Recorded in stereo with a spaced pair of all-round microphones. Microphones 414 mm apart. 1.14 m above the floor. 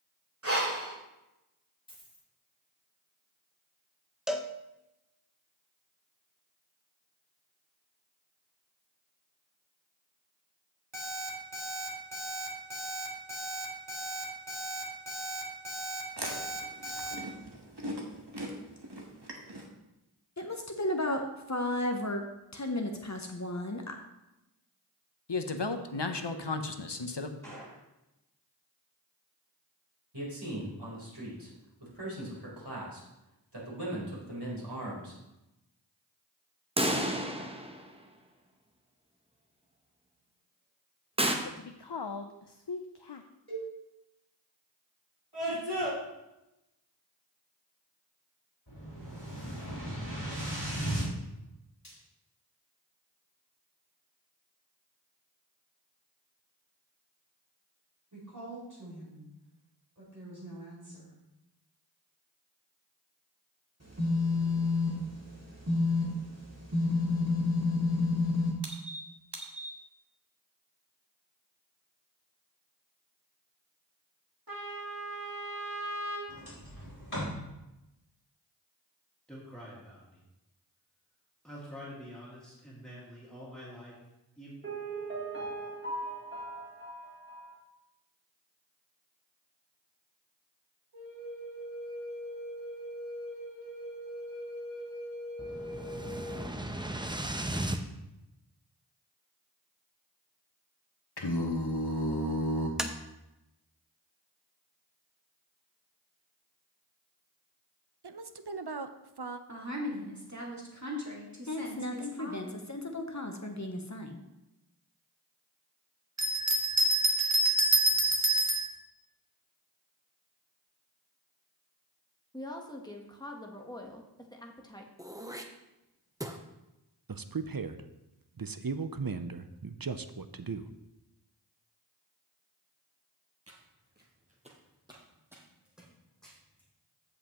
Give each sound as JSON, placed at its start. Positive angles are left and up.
{"t": 0.4, "sound": "breathing", "side_deg": -35, "distance_m": 1.5}
{"t": 1.9, "sound": "a dropped coin", "side_deg": 10, "distance_m": 4.0}
{"t": 4.3, "sound": "a cowbell", "side_deg": 0, "distance_m": 0.6}
{"t": 10.9, "sound": "an alarm clock", "side_deg": -80, "distance_m": 2.5}
{"t": 16.2, "sound": "chewing", "side_deg": -70, "distance_m": 1.2}
{"t": 20.4, "sound": "a woman speaking", "side_deg": 40, "distance_m": 0.6}
{"t": 25.3, "sound": "a man speaking", "side_deg": 75, "distance_m": 0.8}
{"t": 27.4, "sound": "a gunshot", "side_deg": 10, "distance_m": 4.5}
{"t": 30.1, "sound": "a man speaking", "side_deg": -75, "distance_m": 4.0}
{"t": 36.8, "sound": "a pop", "side_deg": -15, "distance_m": 0.7}
{"t": 41.5, "sound": "a woman speaking", "side_deg": 70, "distance_m": 0.6}
{"t": 43.5, "sound": "a cowbell", "side_deg": -40, "distance_m": 5.0}
{"t": 45.3, "sound": "a scream", "side_deg": -70, "distance_m": 4.5}
{"t": 48.7, "sound": "an explosion", "side_deg": 60, "distance_m": 4.5}
{"t": 51.8, "sound": "frying", "side_deg": 40, "distance_m": 2.5}
{"t": 58.1, "sound": "a woman speaking", "side_deg": -45, "distance_m": 5.5}
{"t": 63.8, "sound": "a phone buzzing", "side_deg": -40, "distance_m": 2.5}
{"t": 68.6, "sound": "a squeak", "side_deg": -70, "distance_m": 1.3}
{"t": 74.5, "sound": "a trumpet", "side_deg": -55, "distance_m": 1.9}
{"t": 76.3, "sound": "a sliding door", "side_deg": 60, "distance_m": 4.5}
{"t": 79.3, "sound": "a man speaking", "side_deg": 0, "distance_m": 1.9}
{"t": 84.6, "sound": "a piano", "side_deg": -25, "distance_m": 2.0}
{"t": 90.9, "sound": "a flute", "side_deg": -85, "distance_m": 1.5}
{"t": 95.4, "sound": "an explosion", "side_deg": -10, "distance_m": 0.5}
{"t": 101.2, "sound": "singing", "side_deg": 65, "distance_m": 1.1}
{"t": 102.8, "sound": "tapping", "side_deg": 0, "distance_m": 0.6}
{"t": 108.0, "sound": "a woman speaking", "side_deg": -65, "distance_m": 0.6}
{"t": 109.5, "sound": "a woman speaking", "side_deg": -40, "distance_m": 2.0}
{"t": 111.5, "sound": "a woman speaking", "side_deg": 40, "distance_m": 1.0}
{"t": 116.2, "sound": "a bell", "side_deg": -40, "distance_m": 1.1}
{"t": 122.3, "sound": "a woman speaking", "side_deg": 10, "distance_m": 1.1}
{"t": 125.0, "sound": "throat clearing", "side_deg": -10, "distance_m": 0.7}
{"t": 127.1, "sound": "a man speaking", "side_deg": -55, "distance_m": 0.5}
{"t": 133.5, "sound": "footsteps", "side_deg": -35, "distance_m": 1.7}